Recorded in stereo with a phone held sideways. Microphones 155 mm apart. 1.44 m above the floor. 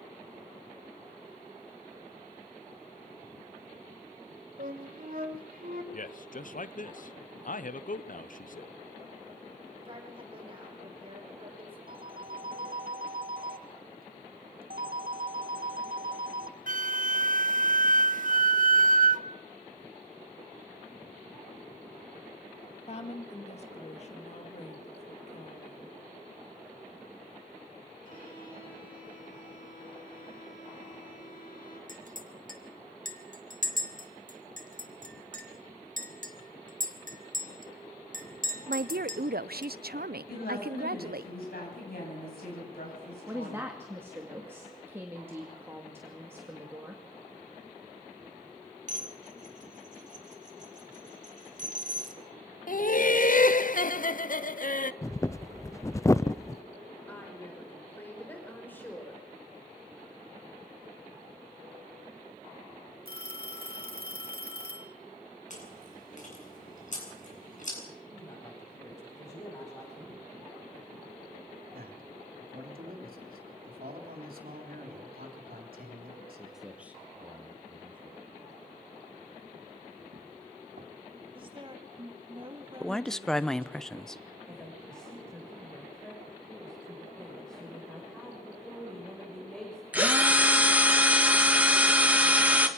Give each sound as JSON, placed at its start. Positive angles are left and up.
{"t": 4.6, "sound": "a flute", "side_deg": -65, "distance_m": 3.0}
{"t": 5.9, "sound": "a man speaking", "side_deg": 60, "distance_m": 0.7}
{"t": 9.8, "sound": "a woman speaking", "side_deg": -35, "distance_m": 4.0}
{"t": 11.9, "sound": "a phone ringing", "side_deg": -75, "distance_m": 1.4}
{"t": 16.7, "sound": "a flute", "side_deg": -60, "distance_m": 0.8}
{"t": 22.9, "sound": "a woman speaking", "side_deg": 45, "distance_m": 2.0}
{"t": 28.1, "sound": "a violin", "side_deg": 60, "distance_m": 9.5}
{"t": 31.9, "sound": "a clink", "side_deg": -55, "distance_m": 2.0}
{"t": 38.7, "sound": "a woman speaking", "side_deg": -80, "distance_m": 0.5}
{"t": 40.3, "sound": "a woman speaking", "side_deg": 80, "distance_m": 10.0}
{"t": 43.3, "sound": "a woman speaking", "side_deg": -15, "distance_m": 2.0}
{"t": 48.9, "sound": "dishes clattering", "side_deg": -55, "distance_m": 2.5}
{"t": 52.7, "sound": "laughter", "side_deg": 60, "distance_m": 0.7}
{"t": 55.0, "sound": "breathing", "side_deg": 20, "distance_m": 0.6}
{"t": 57.1, "sound": "a woman speaking", "side_deg": 15, "distance_m": 5.0}
{"t": 63.0, "sound": "a phone ringing", "side_deg": -75, "distance_m": 1.9}
{"t": 65.5, "sound": "chewing", "side_deg": 55, "distance_m": 8.0}
{"t": 68.1, "sound": "a man speaking", "side_deg": 25, "distance_m": 8.5}
{"t": 71.7, "sound": "a man speaking", "side_deg": -75, "distance_m": 3.5}
{"t": 76.4, "sound": "footsteps", "side_deg": 0, "distance_m": 2.0}
{"t": 81.3, "sound": "a woman speaking", "side_deg": -35, "distance_m": 2.5}
{"t": 82.8, "sound": "a man speaking", "side_deg": 5, "distance_m": 0.7}
{"t": 84.5, "sound": "a woman speaking", "side_deg": 5, "distance_m": 5.5}
{"t": 89.9, "sound": "a drill", "side_deg": -10, "distance_m": 2.0}